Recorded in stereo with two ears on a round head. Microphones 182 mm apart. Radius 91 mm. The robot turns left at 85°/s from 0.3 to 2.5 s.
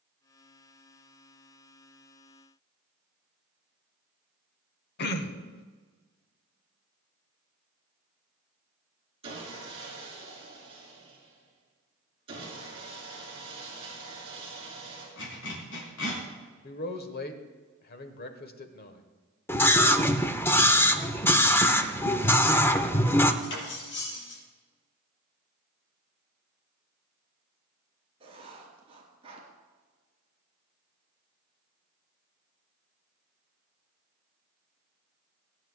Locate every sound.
5.0 s throat clearing: 50° left (ahead or behind), 0.7 m
9.2 s sawing: 25° right (ahead or behind), 5 m
15.2 s a zipper: 70° left (ahead or behind), 4.5 m
16.6 s a man speaking: 50° left (ahead or behind), 1.3 m
19.5 s a scream: 10° left (ahead or behind), 0.8 m
23.4 s cutlery clinking: 65° left (ahead or behind), 5.5 m
28.2 s writing: 30° right (ahead or behind), 3 m